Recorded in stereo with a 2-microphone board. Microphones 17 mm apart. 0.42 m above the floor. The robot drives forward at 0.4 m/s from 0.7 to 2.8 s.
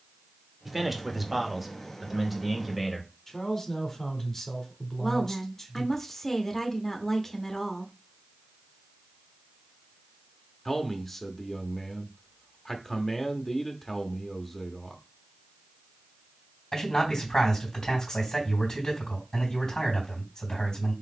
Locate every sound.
0.7 s a man speaking: 10° right (ahead or behind), 0.8 m; by 3.1 s 5° right (ahead or behind), 1.4 m
3.3 s a man speaking: 20° left (ahead or behind), 1.3 m
5.0 s a woman speaking: 20° left (ahead or behind), 0.8 m
10.7 s a man speaking: 15° left (ahead or behind), 0.8 m
16.7 s a man speaking: 35° left (ahead or behind), 3 m